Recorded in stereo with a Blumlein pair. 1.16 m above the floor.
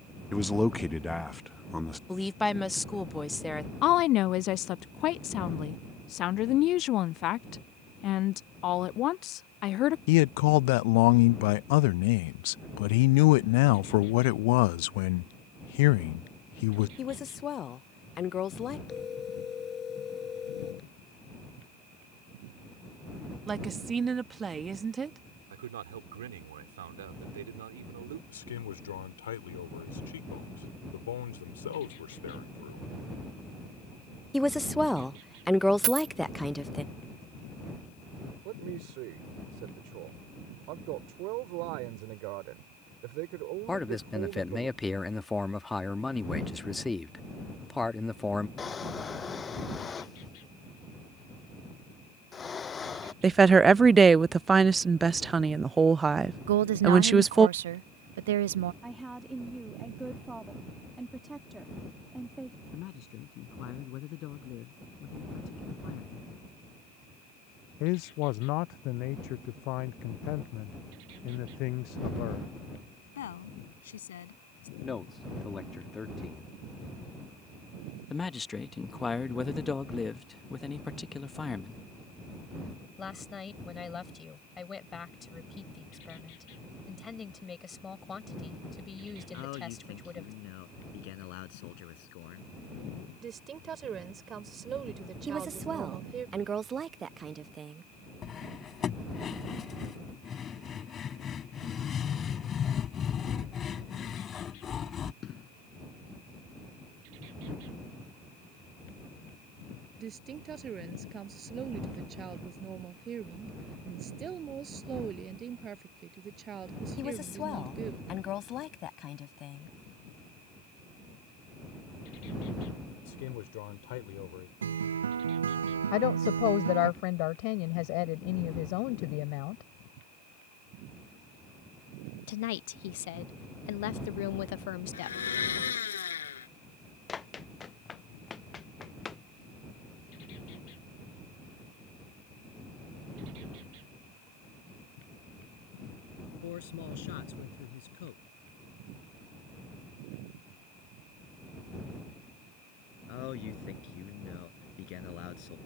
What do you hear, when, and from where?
0.3 s a man speaking: 5° left
2.1 s a woman speaking: 5° left
3.8 s a woman speaking: 35° left
10.1 s a man speaking: 50° left
17.0 s a woman speaking: 25° left
18.9 s a phone ringing: 20° left
23.5 s a woman speaking: 20° right
25.5 s a man speaking: 60° right
28.3 s a man speaking: 65° left
34.3 s a woman speaking: straight ahead
35.8 s a dropped coin: 30° right
38.5 s a man speaking: 45° right
43.7 s a man speaking: 10° left
48.6 s a drawer: 15° left
53.2 s a woman speaking: 15° right
56.5 s a woman speaking: 55° right
58.8 s a woman speaking: 10° right
62.7 s a man speaking: 35° left
67.8 s a man speaking: 40° left
73.2 s a woman speaking: 60° left
74.8 s a man speaking: 15° left
78.1 s a man speaking: 10° left
83.0 s a woman speaking: 15° left
89.3 s a man speaking: 45° left
93.2 s a woman speaking: 25° right
95.3 s a woman speaking: 20° right
98.2 s cutlery clinking: 25° left
105.2 s an explosion: 25° left
110.0 s a woman speaking: 25° right
117.0 s a woman speaking: 30° left
123.0 s a man speaking: 50° left
124.6 s a guitar: 65° right
125.9 s a woman speaking: 45° left
132.3 s a woman speaking: 55° left
134.9 s a blender: 70° left
137.1 s running footsteps: 15° left
146.4 s a man speaking: 55° left
153.1 s a man speaking: 40° left